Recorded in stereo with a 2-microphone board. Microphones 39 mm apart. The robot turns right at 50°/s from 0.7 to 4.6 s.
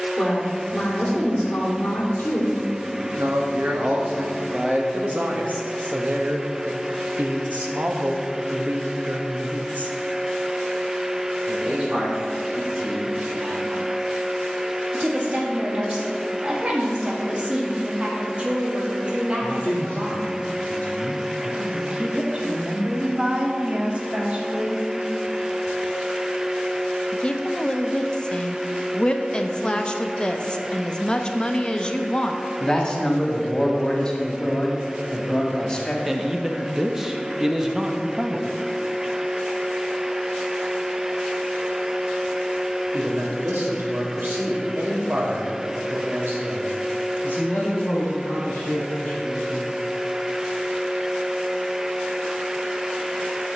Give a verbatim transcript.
Well, my husband is called Ron, too. No, you're all justified for desires. So there be small hope of believing during the weeks. There is heart with tears and heart. I took a step near a nursery. A threatening step would have seemed to the fact that the jewelry worker drew back as if for alarm. You get to remember Levi? He asked bashfully. Give him a little whip, Sam. Whip and slash with this, and as much money as you want. That's the number the war board has been throwing. The book of spec. And even this, it is not permanent. Even though the distance won't proceed any farther for Eric's day. As he never fully accomplished the official.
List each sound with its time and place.
0.2 s a woman speaking: 20° left, 2.5 m; by 2.6 s 115° left, 2.5 m
3.0 s a man speaking: 100° right, 1.1 m; by 4.8 s 20° right, 1.1 m
4.9 s a man speaking: 50° right (ahead or behind), 0.8 m
11.5 s a man speaking: 20° right (ahead or behind), 3 m
14.9 s a woman speaking: 35° right (ahead or behind), 1.8 m
19.4 s a man speaking: 50° left (ahead or behind), 1.9 m
21.6 s a woman speaking: 30° right (ahead or behind), 1.3 m
27.1 s a woman speaking: 20° left (ahead or behind), 0.6 m
32.6 s a man speaking: 15° left (ahead or behind), 1.3 m
36.0 s a man speaking: 15° right (ahead or behind), 0.6 m
42.9 s a man speaking: 65° right (ahead or behind), 2 m
47.2 s a man speaking: 50° left (ahead or behind), 2.5 m